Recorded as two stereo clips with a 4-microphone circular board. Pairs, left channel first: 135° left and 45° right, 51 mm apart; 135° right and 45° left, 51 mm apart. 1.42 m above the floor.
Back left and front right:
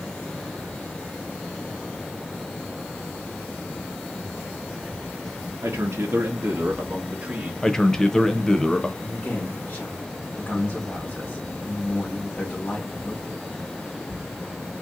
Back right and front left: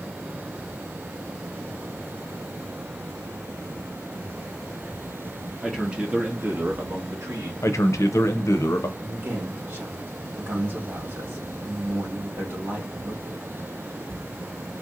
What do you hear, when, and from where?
5.6 s a man speaking: 40° right, 0.7 m; by 7.5 s 25° left, 1.1 m
7.6 s a man speaking: 145° right, 0.5 m
9.0 s a man speaking: 80° left, 1.8 m